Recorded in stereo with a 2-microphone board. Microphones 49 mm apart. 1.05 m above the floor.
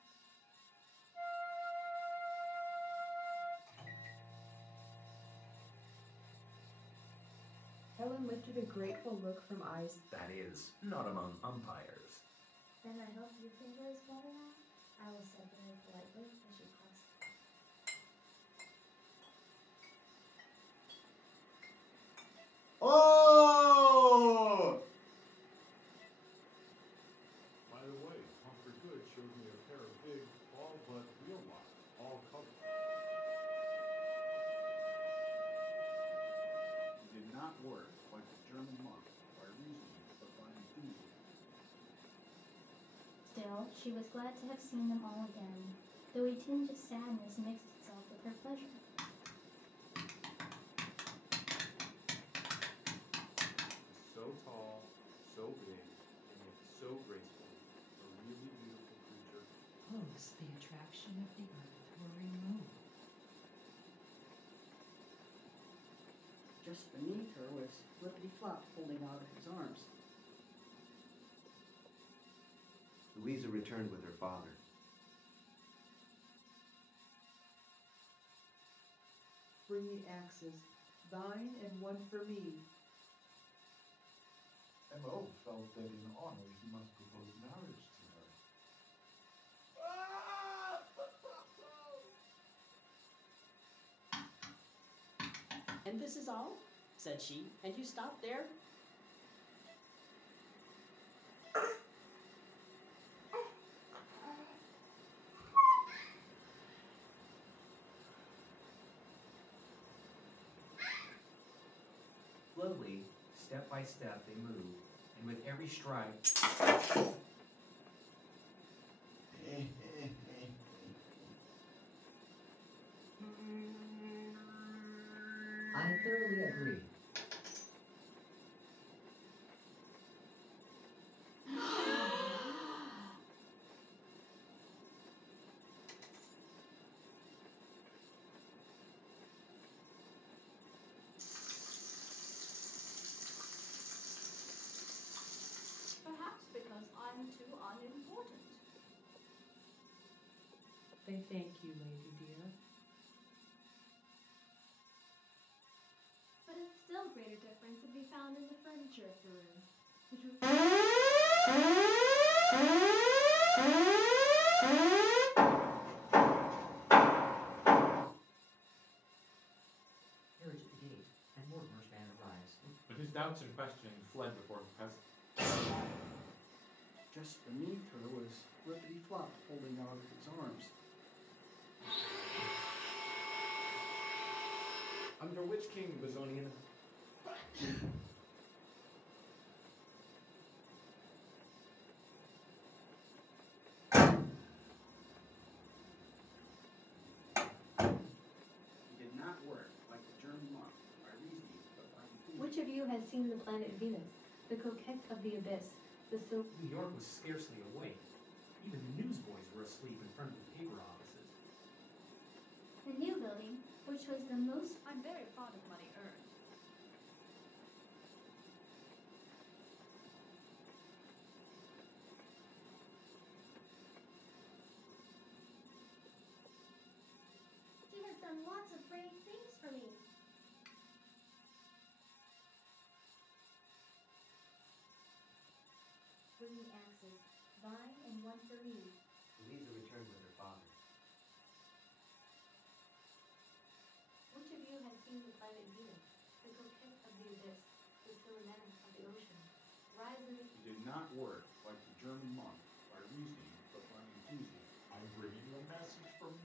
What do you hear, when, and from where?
1.1 s a flute: 45° left (ahead or behind), 1.7 m
3.7 s a microwave: 70° left (ahead or behind), 2.0 m
8.0 s a woman speaking: 35° right (ahead or behind), 1.0 m
10.1 s a man speaking: 50° left (ahead or behind), 0.7 m
12.8 s a woman speaking: 75° left (ahead or behind), 1.5 m
17.2 s a clink: 90° left, 1.5 m
22.8 s a shout: 50° left (ahead or behind), 0.6 m
27.7 s a man speaking: 70° left (ahead or behind), 0.7 m
32.6 s a flute: centre (ahead or behind), 1.3 m
37.0 s a man speaking: 65° left (ahead or behind), 1.3 m
43.3 s a woman speaking: 30° left (ahead or behind), 0.7 m
49.0 s tapping: 5° right (ahead or behind), 0.9 m
53.8 s a man speaking: 55° left (ahead or behind), 0.5 m
59.8 s a woman speaking: 5° left (ahead or behind), 0.9 m
66.6 s a man speaking: 25° right (ahead or behind), 0.6 m
73.2 s a man speaking: 20° right (ahead or behind), 0.6 m
79.7 s a woman speaking: 10° left (ahead or behind), 0.9 m
84.9 s a man speaking: 20° left (ahead or behind), 1.7 m
89.8 s crying: 50° left (ahead or behind), 1.7 m
94.1 s tapping: 20° left (ahead or behind), 1.4 m
95.8 s a man speaking: 10° left (ahead or behind), 0.7 m
101.5 s a baby crying: 75° right (ahead or behind), 0.6 m
105.9 s a bird: 60° left (ahead or behind), 1.4 m
112.5 s a man speaking: 65° left (ahead or behind), 1.8 m
116.2 s breaking glass: 45° left (ahead or behind), 0.8 m
119.3 s laughter: 60° left (ahead or behind), 2 m
123.2 s singing: 40° right (ahead or behind), 0.6 m
125.7 s a man speaking: 80° left, 1.3 m
127.2 s a dropped coin: 60° left (ahead or behind), 1.4 m
131.5 s a gasp: 10° left (ahead or behind), 0.5 m
135.9 s a dropped coin: 50° left (ahead or behind), 1.9 m
141.2 s frying: 55° right (ahead or behind), 1.1 m
146.1 s a woman speaking: 15° left (ahead or behind), 0.9 m
151.1 s a woman speaking: 20° right (ahead or behind), 0.7 m
156.5 s a woman speaking: 10° right (ahead or behind), 1.2 m
160.4 s an alarm: 60° left (ahead or behind), 2 m
165.4 s hammering: 55° left (ahead or behind), 1.1 m
170.4 s a man speaking: 65° left (ahead or behind), 1.9 m
172.9 s a man speaking: 25° left (ahead or behind), 0.7 m
175.4 s an explosion: 35° left (ahead or behind), 1.0 m
177.1 s a man speaking: 10° left (ahead or behind), 0.9 m
181.8 s a blender: 25° left (ahead or behind), 1.3 m
185.2 s a man speaking: 20° left (ahead or behind), 1.0 m
187.2 s a sneeze: 20° left (ahead or behind), 1.2 m
193.9 s a door slam: 70° right (ahead or behind), 0.7 m
198.9 s a man speaking: 45° left (ahead or behind), 1.6 m
202.4 s a woman speaking: 25° left (ahead or behind), 1.0 m
206.5 s a man speaking: 75° left (ahead or behind), 1.4 m
212.8 s a woman speaking: 50° left (ahead or behind), 0.8 m
214.8 s a woman speaking: 15° left (ahead or behind), 0.6 m
227.9 s a woman speaking: 45° left (ahead or behind), 0.6 m
230.7 s a finger snap: 15° right (ahead or behind), 0.8 m
236.4 s a woman speaking: 10° right (ahead or behind), 0.8 m
239.4 s a man speaking: 25° left (ahead or behind), 1.4 m
244.3 s a woman speaking: 25° left (ahead or behind), 1.4 m
250.5 s a man speaking: 35° left (ahead or behind), 1.0 m
254.9 s a man speaking: 60° left (ahead or behind), 2 m